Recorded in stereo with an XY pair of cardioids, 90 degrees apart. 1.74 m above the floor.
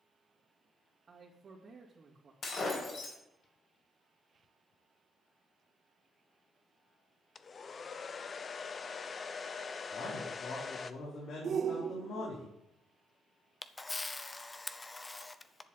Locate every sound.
1.1 s a man speaking: 50° right, 2.5 m
2.4 s breaking glass: 55° left, 4 m
7.3 s a hair dryer: 40° left, 0.8 m
9.9 s a man speaking: 65° left, 4 m
11.4 s a shout: 55° right, 0.6 m
13.6 s a camera shutter: 20° left, 0.9 m